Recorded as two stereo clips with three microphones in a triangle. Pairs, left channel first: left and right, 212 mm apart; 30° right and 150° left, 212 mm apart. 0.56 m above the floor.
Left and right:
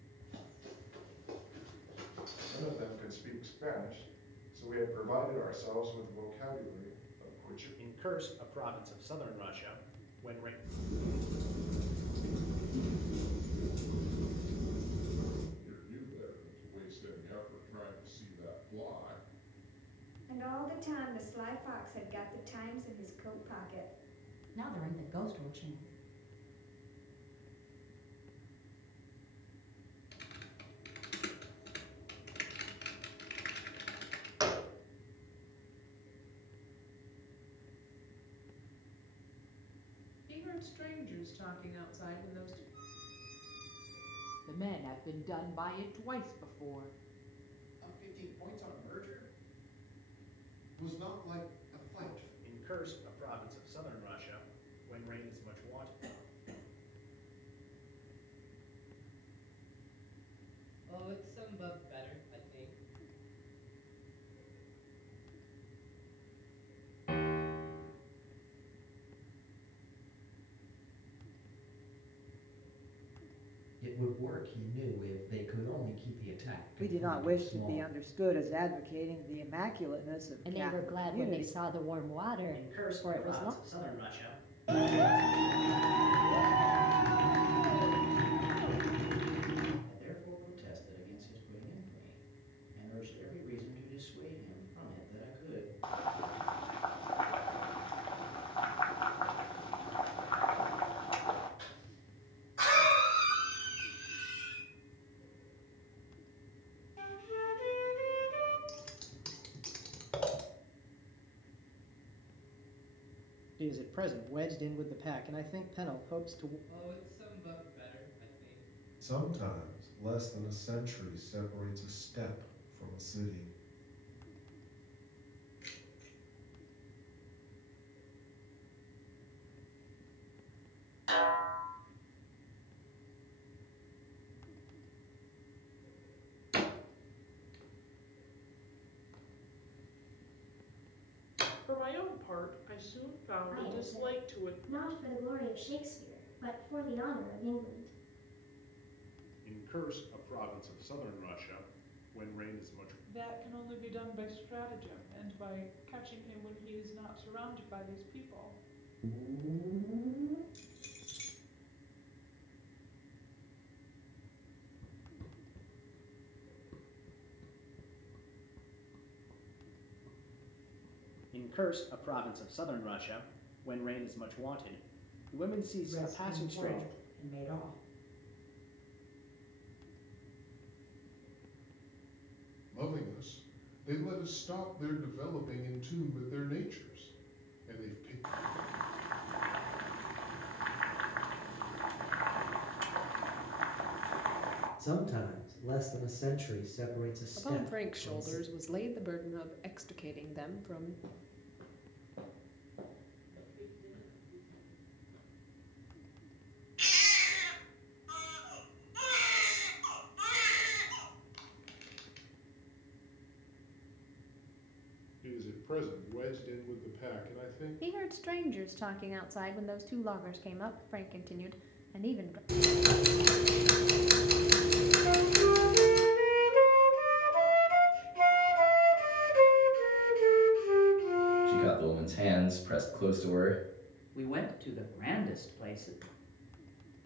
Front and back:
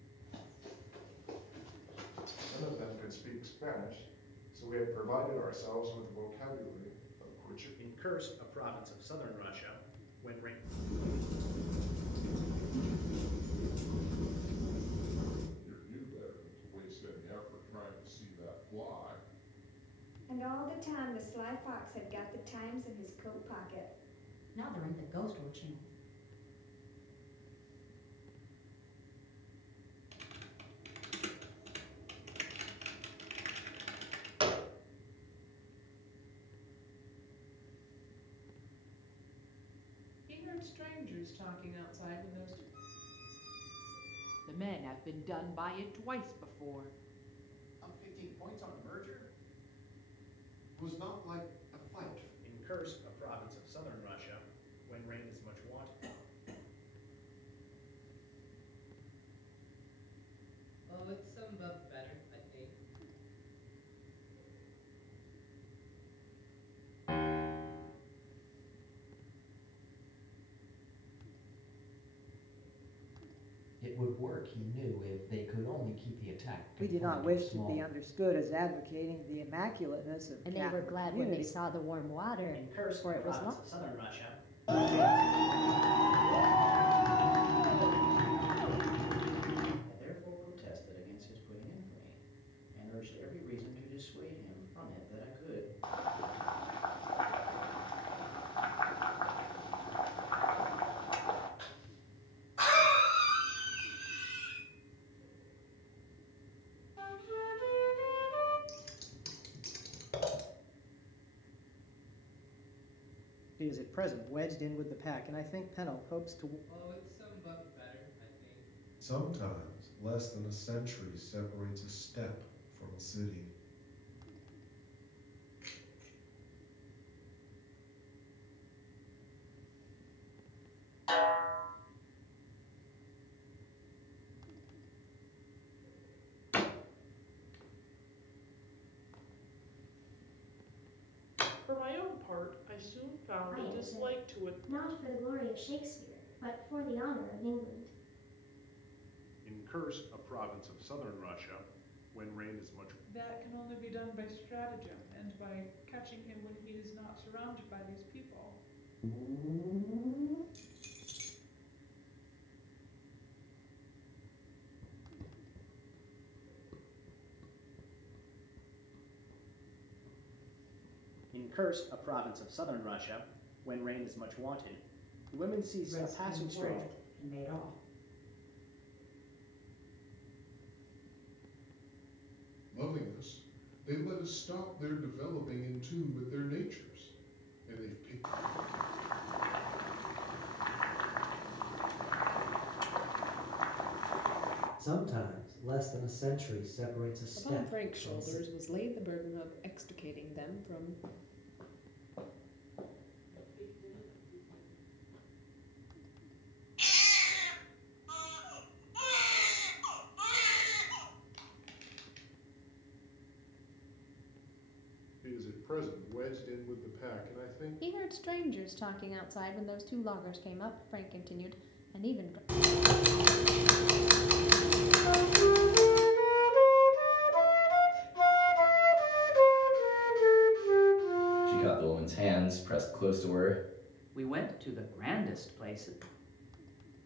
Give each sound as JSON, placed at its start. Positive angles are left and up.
{"t": 0.2, "sound": "running footsteps", "azimuth_deg": -65, "distance_m": 3.5}
{"t": 2.5, "sound": "a man speaking", "azimuth_deg": -75, "distance_m": 3.0}
{"t": 7.8, "sound": "a man speaking", "azimuth_deg": -30, "distance_m": 1.6}
{"t": 10.6, "sound": "a crack", "azimuth_deg": -80, "distance_m": 4.5}
{"t": 15.6, "sound": "a man speaking", "azimuth_deg": -65, "distance_m": 3.5}
{"t": 20.3, "sound": "a woman speaking", "azimuth_deg": -85, "distance_m": 2.0}
{"t": 24.6, "sound": "a woman speaking", "azimuth_deg": -55, "distance_m": 2.5}
{"t": 30.1, "sound": "typing on a keyboard", "azimuth_deg": 100, "distance_m": 0.8}
{"t": 34.4, "sound": "a gunshot", "azimuth_deg": -150, "distance_m": 0.5}
{"t": 40.3, "sound": "a woman speaking", "azimuth_deg": 100, "distance_m": 2.0}
{"t": 42.7, "sound": "a squeak", "azimuth_deg": -95, "distance_m": 4.0}
{"t": 44.5, "sound": "a woman speaking", "azimuth_deg": 60, "distance_m": 0.6}
{"t": 47.8, "sound": "a man speaking", "azimuth_deg": 45, "distance_m": 3.0}
{"t": 50.7, "sound": "a man speaking", "azimuth_deg": -75, "distance_m": 4.5}
{"t": 52.4, "sound": "a man speaking", "azimuth_deg": -60, "distance_m": 2.0}
{"t": 56.0, "sound": "a cough", "azimuth_deg": -70, "distance_m": 4.0}
{"t": 60.9, "sound": "a man speaking", "azimuth_deg": -35, "distance_m": 2.0}
{"t": 67.1, "sound": "a piano", "azimuth_deg": 40, "distance_m": 1.6}
{"t": 73.8, "sound": "a man speaking", "azimuth_deg": -95, "distance_m": 3.5}
{"t": 76.8, "sound": "a man speaking", "azimuth_deg": -150, "distance_m": 0.6}
{"t": 80.5, "sound": "a woman speaking", "azimuth_deg": -70, "distance_m": 0.7}
{"t": 82.5, "sound": "a man speaking", "azimuth_deg": -85, "distance_m": 3.5}
{"t": 84.7, "sound": "a clap", "azimuth_deg": -95, "distance_m": 1.4}
{"t": 89.9, "sound": "a man speaking", "azimuth_deg": -80, "distance_m": 4.5}
{"t": 95.8, "sound": "boiling", "azimuth_deg": 30, "distance_m": 0.9}
{"t": 101.6, "sound": "a cough", "azimuth_deg": -90, "distance_m": 3.5}
{"t": 107.0, "sound": "a flute", "azimuth_deg": 35, "distance_m": 1.2}
{"t": 108.7, "sound": "scissors", "azimuth_deg": 5, "distance_m": 1.3}
{"t": 113.6, "sound": "a man speaking", "azimuth_deg": -80, "distance_m": 0.7}
{"t": 116.7, "sound": "a man speaking", "azimuth_deg": -70, "distance_m": 3.5}
{"t": 119.0, "sound": "a man speaking", "azimuth_deg": -60, "distance_m": 3.0}
{"t": 125.6, "sound": "keys jangling", "azimuth_deg": 70, "distance_m": 1.2}
{"t": 131.1, "sound": "a snare drum", "azimuth_deg": -95, "distance_m": 4.0}
{"t": 136.5, "sound": "a door slam", "azimuth_deg": -110, "distance_m": 1.1}
{"t": 141.7, "sound": "a woman speaking", "azimuth_deg": 105, "distance_m": 1.3}
{"t": 143.5, "sound": "a woman speaking", "azimuth_deg": -100, "distance_m": 4.5}
{"t": 149.4, "sound": "a man speaking", "azimuth_deg": 65, "distance_m": 1.2}
{"t": 153.1, "sound": "a woman speaking", "azimuth_deg": -35, "distance_m": 1.5}
{"t": 159.0, "sound": "a whoosh", "azimuth_deg": -85, "distance_m": 0.7}
{"t": 160.6, "sound": "keys jangling", "azimuth_deg": 95, "distance_m": 1.1}
{"t": 164.8, "sound": "footsteps", "azimuth_deg": 100, "distance_m": 3.0}
{"t": 171.3, "sound": "a man speaking", "azimuth_deg": 110, "distance_m": 0.7}
{"t": 175.8, "sound": "a woman speaking", "azimuth_deg": -85, "distance_m": 4.5}
{"t": 182.7, "sound": "a man speaking", "azimuth_deg": 10, "distance_m": 2.0}
{"t": 188.2, "sound": "boiling", "azimuth_deg": -100, "distance_m": 1.0}
{"t": 194.8, "sound": "a man speaking", "azimuth_deg": 90, "distance_m": 1.7}
{"t": 197.4, "sound": "a woman speaking", "azimuth_deg": 0, "distance_m": 1.0}
{"t": 201.0, "sound": "footsteps", "azimuth_deg": -110, "distance_m": 1.2}
{"t": 206.8, "sound": "a baby crying", "azimuth_deg": -95, "distance_m": 1.5}
{"t": 211.3, "sound": "crushing", "azimuth_deg": 110, "distance_m": 1.4}
{"t": 215.2, "sound": "a man speaking", "azimuth_deg": 40, "distance_m": 1.7}
{"t": 217.8, "sound": "a woman speaking", "azimuth_deg": -30, "distance_m": 0.7}
{"t": 222.5, "sound": "ticking", "azimuth_deg": -125, "distance_m": 1.0}
{"t": 225.1, "sound": "a flute", "azimuth_deg": -90, "distance_m": 0.8}
{"t": 231.5, "sound": "a man speaking", "azimuth_deg": -70, "distance_m": 4.0}
{"t": 234.2, "sound": "a man speaking", "azimuth_deg": 60, "distance_m": 1.8}
{"t": 236.0, "sound": "chopping", "azimuth_deg": -110, "distance_m": 2.5}